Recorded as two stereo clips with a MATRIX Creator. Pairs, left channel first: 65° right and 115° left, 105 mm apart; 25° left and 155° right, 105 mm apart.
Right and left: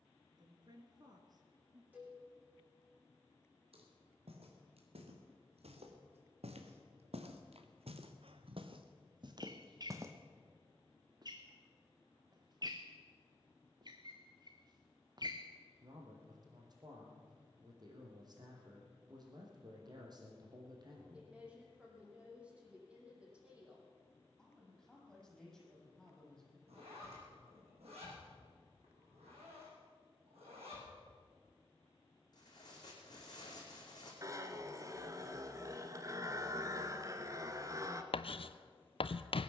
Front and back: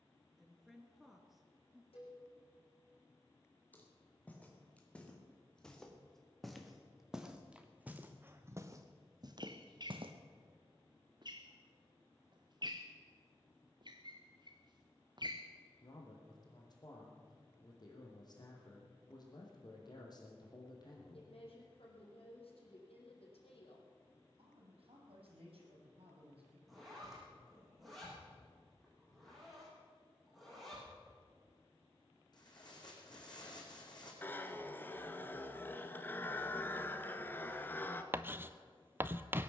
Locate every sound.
0.4 s a woman speaking: 115° left, 1.9 m
1.9 s a cowbell: 40° left, 6.5 m
3.7 s footsteps: 95° left, 3.5 m; by 10.2 s 175° left, 1.3 m
9.4 s a squeak: 160° left, 1.4 m
15.8 s a man speaking: 65° left, 4 m
21.1 s a woman speaking: 35° left, 4.5 m
24.4 s a man speaking: 155° right, 5 m
26.7 s a zipper: 115° left, 6.5 m
32.3 s tearing paper: 20° right, 5 m
34.2 s a zipper: 80° left, 1.0 m
38.1 s writing: 90° right, 0.5 m